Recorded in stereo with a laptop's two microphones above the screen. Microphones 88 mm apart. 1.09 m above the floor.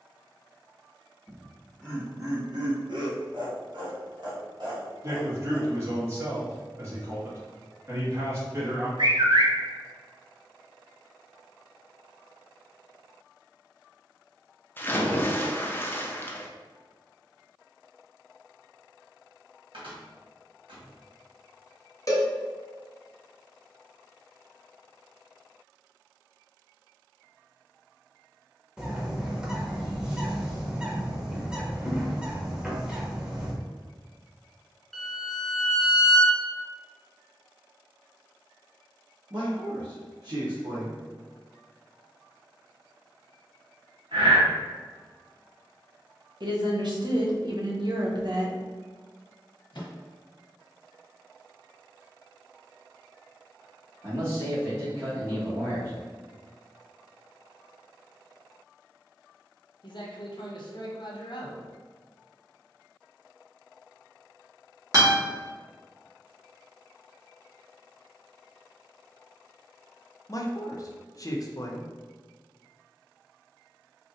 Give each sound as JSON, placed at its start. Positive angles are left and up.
{"t": 1.3, "sound": "laughter", "side_deg": 5, "distance_m": 0.9}
{"t": 5.0, "sound": "a man speaking", "side_deg": -35, "distance_m": 1.7}
{"t": 9.0, "sound": "a bird", "side_deg": -60, "distance_m": 0.7}
{"t": 14.8, "sound": "a splash", "side_deg": 20, "distance_m": 0.5}
{"t": 19.7, "sound": "a cupboard door", "side_deg": -70, "distance_m": 1.7}
{"t": 22.1, "sound": "a cowbell", "side_deg": 40, "distance_m": 0.6}
{"t": 28.8, "sound": "a bird", "side_deg": -10, "distance_m": 1.0}
{"t": 34.9, "sound": "a violin", "side_deg": 5, "distance_m": 0.8}
{"t": 39.3, "sound": "a man speaking", "side_deg": -55, "distance_m": 1.1}
{"t": 44.1, "sound": "breathing", "side_deg": -65, "distance_m": 0.9}
{"t": 46.4, "sound": "a woman speaking", "side_deg": -55, "distance_m": 0.7}
{"t": 49.7, "sound": "a microwave", "side_deg": 60, "distance_m": 0.9}
{"t": 54.0, "sound": "a man speaking", "side_deg": -40, "distance_m": 1.9}
{"t": 59.8, "sound": "a man speaking", "side_deg": 60, "distance_m": 1.0}
{"t": 64.9, "sound": "a guitar", "side_deg": -40, "distance_m": 1.8}
{"t": 70.3, "sound": "a man speaking", "side_deg": 40, "distance_m": 0.7}